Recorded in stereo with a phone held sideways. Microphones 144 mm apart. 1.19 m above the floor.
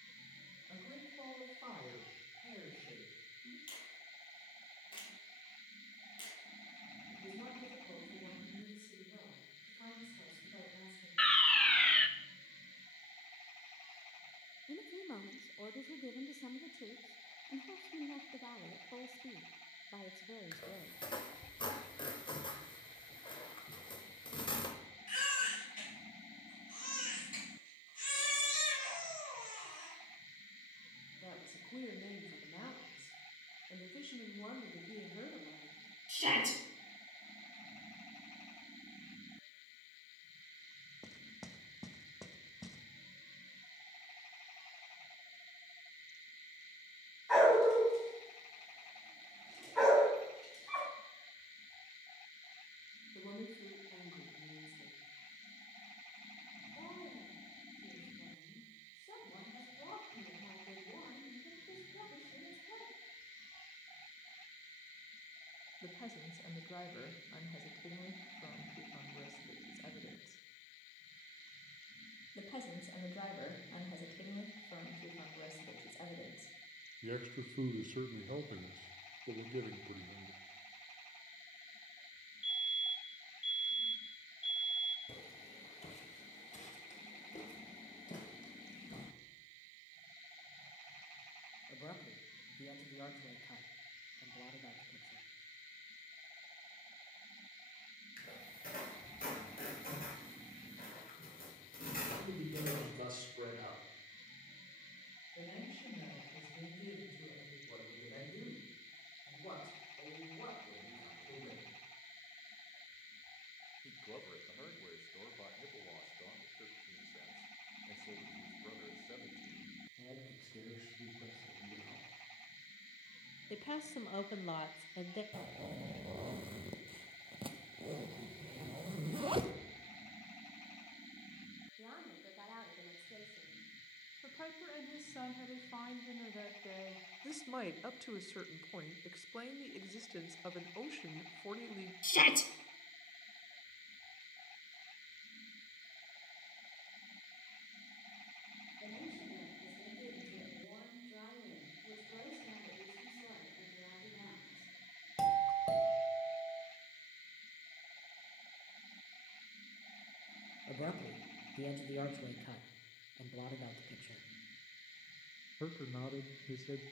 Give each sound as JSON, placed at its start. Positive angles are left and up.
{"t": 0.7, "sound": "a man speaking", "side_deg": -30, "distance_m": 6.0}
{"t": 3.7, "sound": "a finger snap", "side_deg": 35, "distance_m": 2.5}
{"t": 7.1, "sound": "a woman speaking", "side_deg": 80, "distance_m": 6.5}
{"t": 11.2, "sound": "a fire alarm", "side_deg": 5, "distance_m": 0.9}
{"t": 14.7, "sound": "a woman speaking", "side_deg": 25, "distance_m": 0.6}
{"t": 20.5, "sound": "a squeak", "side_deg": 35, "distance_m": 1.2}
{"t": 25.1, "sound": "a baby crying", "side_deg": 65, "distance_m": 6.0}
{"t": 31.2, "sound": "a woman speaking", "side_deg": 35, "distance_m": 1.7}
{"t": 36.1, "sound": "a shout", "side_deg": -55, "distance_m": 3.5}
{"t": 41.0, "sound": "knocking", "side_deg": 0, "distance_m": 0.8}
{"t": 47.3, "sound": "a dog barking", "side_deg": 0, "distance_m": 3.5}
{"t": 53.1, "sound": "a woman speaking", "side_deg": 50, "distance_m": 2.5}
{"t": 56.8, "sound": "a woman speaking", "side_deg": 50, "distance_m": 4.0}
{"t": 65.8, "sound": "a woman speaking", "side_deg": 25, "distance_m": 0.8}
{"t": 72.3, "sound": "a woman speaking", "side_deg": 40, "distance_m": 1.7}
{"t": 77.0, "sound": "a man speaking", "side_deg": -65, "distance_m": 0.7}
{"t": 82.4, "sound": "a fire alarm", "side_deg": 40, "distance_m": 1.8}
{"t": 85.1, "sound": "footsteps", "side_deg": 40, "distance_m": 1.5}
{"t": 91.7, "sound": "a man speaking", "side_deg": 25, "distance_m": 1.3}
{"t": 98.2, "sound": "a squeak", "side_deg": 85, "distance_m": 3.0}
{"t": 102.1, "sound": "a man speaking", "side_deg": -70, "distance_m": 4.0}
{"t": 105.3, "sound": "a woman speaking", "side_deg": 80, "distance_m": 6.5}
{"t": 107.7, "sound": "a man speaking", "side_deg": 85, "distance_m": 5.5}
{"t": 113.8, "sound": "a man speaking", "side_deg": 20, "distance_m": 1.2}
{"t": 120.0, "sound": "a man speaking", "side_deg": 10, "distance_m": 2.0}
{"t": 123.5, "sound": "a woman speaking", "side_deg": 50, "distance_m": 0.6}
{"t": 125.3, "sound": "a zipper", "side_deg": -35, "distance_m": 0.7}
{"t": 131.8, "sound": "a woman speaking", "side_deg": -15, "distance_m": 1.8}
{"t": 134.2, "sound": "a woman speaking", "side_deg": 15, "distance_m": 1.3}
{"t": 137.2, "sound": "a woman speaking", "side_deg": 0, "distance_m": 0.6}
{"t": 142.0, "sound": "a shout", "side_deg": 70, "distance_m": 0.8}
{"t": 148.8, "sound": "a woman speaking", "side_deg": 85, "distance_m": 5.5}
{"t": 155.2, "sound": "a doorbell", "side_deg": 5, "distance_m": 1.7}
{"t": 160.7, "sound": "a man speaking", "side_deg": 70, "distance_m": 0.9}
{"t": 165.6, "sound": "a man speaking", "side_deg": 20, "distance_m": 0.6}